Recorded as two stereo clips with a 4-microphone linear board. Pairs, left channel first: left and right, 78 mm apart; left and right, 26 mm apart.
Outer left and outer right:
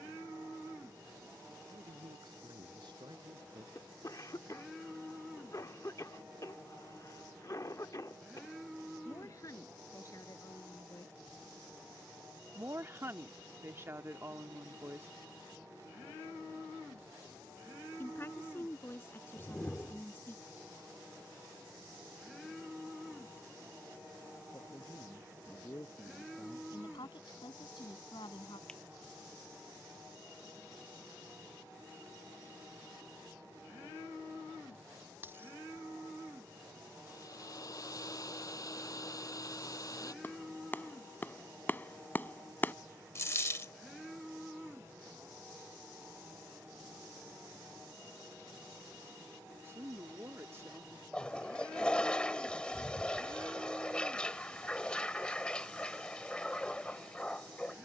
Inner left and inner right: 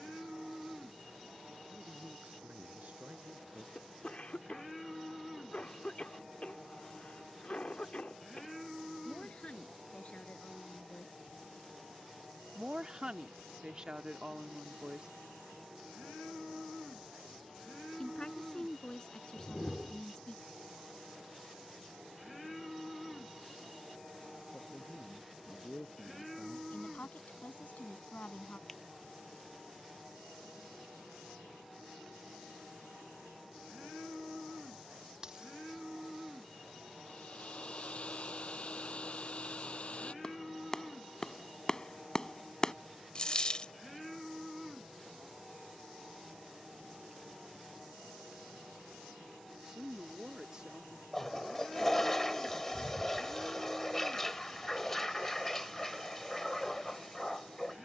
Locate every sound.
1.7 s a man speaking: 65° right (ahead or behind)
3.8 s a cough: 45° left (ahead or behind)
9.1 s a woman speaking: 45° left (ahead or behind)
12.6 s a woman speaking: 30° right (ahead or behind)
18.0 s a woman speaking: 30° left (ahead or behind)
19.4 s a whoosh: 20° left (ahead or behind)
24.5 s a man speaking: 35° left (ahead or behind)
26.7 s a woman speaking: 75° left (ahead or behind)
28.7 s a finger snap: 10° left (ahead or behind)
35.2 s a dropped coin: 25° right (ahead or behind)
37.1 s a hair dryer: 45° left (ahead or behind)
40.2 s a clap: 25° left (ahead or behind)
43.1 s a dropped coin: 35° left (ahead or behind)
49.6 s a woman speaking: 30° right (ahead or behind)
51.1 s a toilet flushing: 10° left (ahead or behind)